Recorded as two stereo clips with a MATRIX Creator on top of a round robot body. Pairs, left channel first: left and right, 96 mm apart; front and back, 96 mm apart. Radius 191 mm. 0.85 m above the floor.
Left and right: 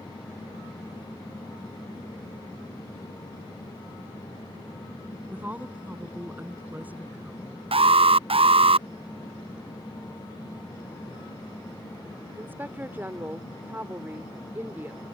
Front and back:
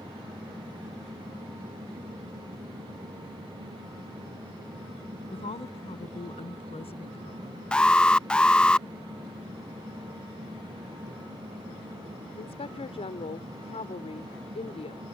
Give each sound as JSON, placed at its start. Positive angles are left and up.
{"t": 5.3, "sound": "a woman speaking", "azimuth_deg": -20}
{"t": 7.7, "sound": "an alarm", "azimuth_deg": -80}
{"t": 12.4, "sound": "a woman speaking", "azimuth_deg": -20}